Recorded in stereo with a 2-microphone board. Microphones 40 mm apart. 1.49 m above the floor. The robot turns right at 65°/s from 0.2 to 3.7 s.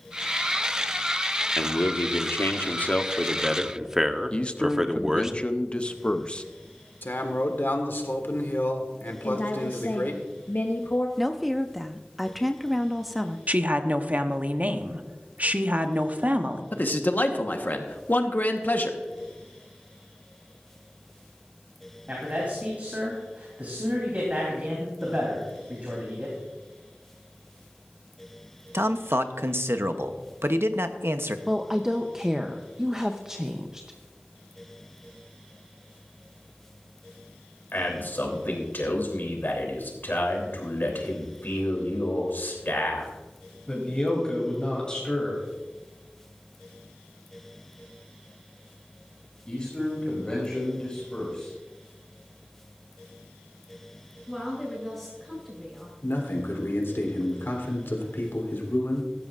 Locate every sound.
1.6 s a man speaking: 50° left, 1.0 m; by 5.3 s 170° right, 1.0 m
4.3 s a man speaking: 25° left (ahead or behind), 0.7 m
7.0 s a man speaking: 65° left (ahead or behind), 1.7 m
9.2 s a woman speaking: 60° left (ahead or behind), 1.0 m
11.2 s a woman speaking: 5° right (ahead or behind), 0.6 m
13.5 s a woman speaking: 40° right (ahead or behind), 0.9 m
16.7 s a man speaking: 50° left (ahead or behind), 1.3 m
22.1 s a man speaking: 35° right (ahead or behind), 3.5 m
28.7 s a man speaking: 75° right (ahead or behind), 0.9 m
31.5 s a woman speaking: 15° right (ahead or behind), 0.7 m
37.7 s a man speaking: 60° left (ahead or behind), 3.5 m
43.7 s a man speaking: 20° left (ahead or behind), 3 m
49.5 s a man speaking: 25° left (ahead or behind), 5 m
54.3 s a woman speaking: centre (ahead or behind), 4.5 m
56.0 s a man speaking: 65° left (ahead or behind), 3 m